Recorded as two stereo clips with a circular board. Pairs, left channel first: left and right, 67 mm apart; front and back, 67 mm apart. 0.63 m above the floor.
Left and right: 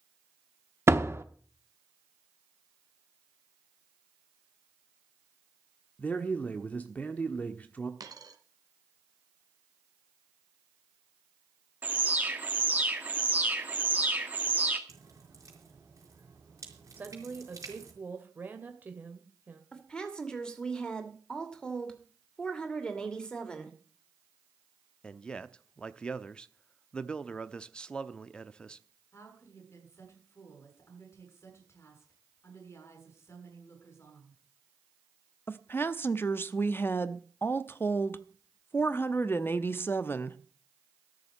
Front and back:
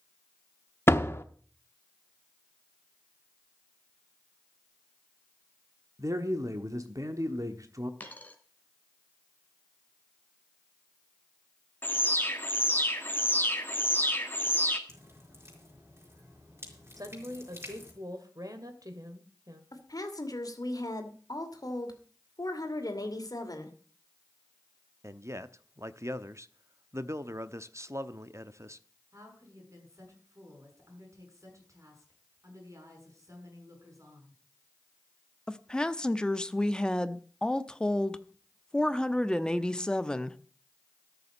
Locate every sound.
0.9 s a door slam: 45° right, 0.9 m
6.0 s a man speaking: 155° left, 1.1 m
8.0 s a dropped coin: 65° right, 2.0 m
11.8 s an alarm: 40° right, 1.6 m
14.9 s dripping: 125° right, 4.5 m
17.0 s a woman speaking: 150° right, 2 m
19.7 s a woman speaking: 15° left, 2.5 m
25.0 s a man speaking: 160° left, 0.8 m
29.1 s a woman speaking: 140° left, 6.5 m
35.5 s a woman speaking: 70° left, 0.8 m